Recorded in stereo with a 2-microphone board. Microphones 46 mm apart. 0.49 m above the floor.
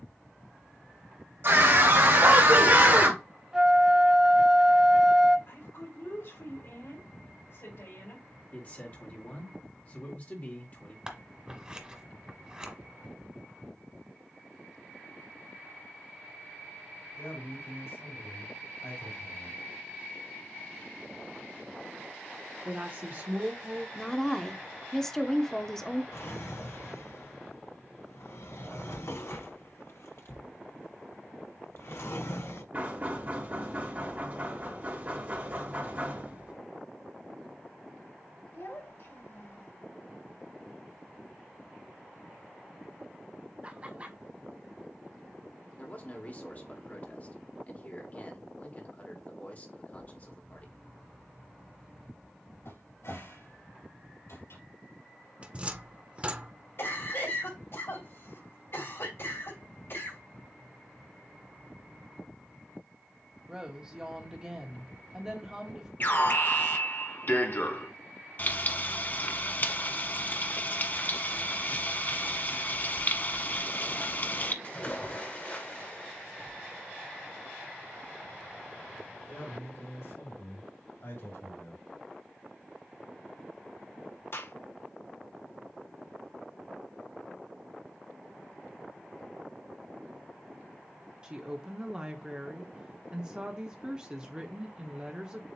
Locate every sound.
1.4 s a scream: 60° right (ahead or behind), 2.5 m; by 3.2 s 45° right (ahead or behind), 2 m
3.5 s a flute: 10° right (ahead or behind), 1.0 m
5.5 s a woman speaking: 65° left (ahead or behind), 3 m
8.5 s a man speaking: 40° left (ahead or behind), 1.7 m
11.1 s scissors: 20° right (ahead or behind), 1.2 m
17.2 s a man speaking: 75° left (ahead or behind), 3.5 m
22.6 s a woman speaking: 45° right (ahead or behind), 1.2 m
23.9 s a woman speaking: 10° left (ahead or behind), 0.7 m
26.1 s a drawer: 80° left, 0.9 m
32.7 s knocking: 40° right (ahead or behind), 1.4 m
38.5 s a child speaking: 65° left (ahead or behind), 1.8 m
43.6 s laughter: 30° right (ahead or behind), 1.2 m
45.8 s a man speaking: 35° left (ahead or behind), 1.5 m
52.6 s a cupboard door: 80° left, 3 m
55.4 s a cupboard door: 25° right (ahead or behind), 0.5 m
56.8 s a cough: 60° left (ahead or behind), 2.5 m
63.5 s a woman speaking: 15° right (ahead or behind), 1.3 m
66.0 s an alarm: 50° left (ahead or behind), 0.9 m
68.4 s frying: 40° left (ahead or behind), 0.6 m
74.6 s a splash: 35° left (ahead or behind), 1.4 m
79.3 s a man speaking: 70° left (ahead or behind), 2.5 m
84.3 s a gunshot: 55° left (ahead or behind), 0.8 m
91.2 s a woman speaking: 20° right (ahead or behind), 0.8 m